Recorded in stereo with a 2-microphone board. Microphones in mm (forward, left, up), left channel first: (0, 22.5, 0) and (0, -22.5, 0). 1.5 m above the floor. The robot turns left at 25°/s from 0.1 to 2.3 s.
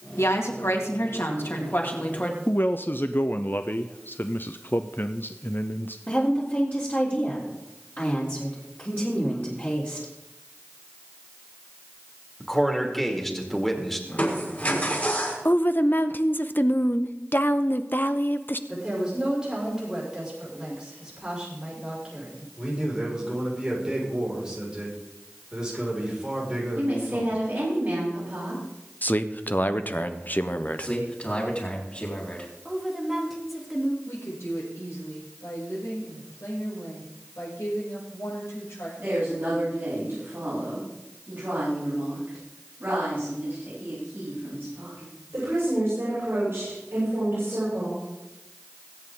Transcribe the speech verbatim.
The eyes of Grace and her chums turned questioningly toward... Who else is a-going, lovey? Said Missus Clubpins in an instant. I haven't the faintest idea, I answered, continuing to paste. The coroner gazed at the witness. Over the mountains of the moon, down the valley of the... But there was no telling to what desperate lengths his passion might not carry. We knew there was going to be a big war, said Dick. But it's going to be far bigger than... You may say that of any man, Papa. Sleep till I return, she murmured. Sleep till I return, she murmured. Over the mountains of the moon. We could do it easily, by living in a plainer way, by giving up one or two trifles. There's another day to follow, dryly remarked, rising and taking a key from his pocket. The prisoners then approached and formed a circle.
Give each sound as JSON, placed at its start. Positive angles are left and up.
{"t": 0.2, "sound": "a woman speaking", "azimuth_deg": 85, "distance_m": 2.5}
{"t": 2.5, "sound": "a man speaking", "side_deg": 45, "distance_m": 0.6}
{"t": 6.1, "sound": "a woman speaking", "side_deg": 40, "distance_m": 3.5}
{"t": 12.4, "sound": "a man speaking", "side_deg": 5, "distance_m": 2.5}
{"t": 14.1, "sound": "crushing", "side_deg": 40, "distance_m": 4.5}
{"t": 15.4, "sound": "a woman speaking", "side_deg": 45, "distance_m": 0.7}
{"t": 18.7, "sound": "a woman speaking", "side_deg": -15, "distance_m": 5.5}
{"t": 22.6, "sound": "a man speaking", "side_deg": -15, "distance_m": 5.5}
{"t": 26.8, "sound": "a woman speaking", "side_deg": -35, "distance_m": 9.0}
{"t": 29.0, "sound": "a man speaking", "side_deg": 40, "distance_m": 0.9}
{"t": 30.8, "sound": "a man speaking", "side_deg": 30, "distance_m": 4.0}
{"t": 32.6, "sound": "a woman speaking", "side_deg": 0, "distance_m": 2.5}
{"t": 34.0, "sound": "a woman speaking", "side_deg": 80, "distance_m": 7.0}
{"t": 39.0, "sound": "a woman speaking", "side_deg": -50, "distance_m": 9.0}
{"t": 45.3, "sound": "a woman speaking", "side_deg": -60, "distance_m": 7.5}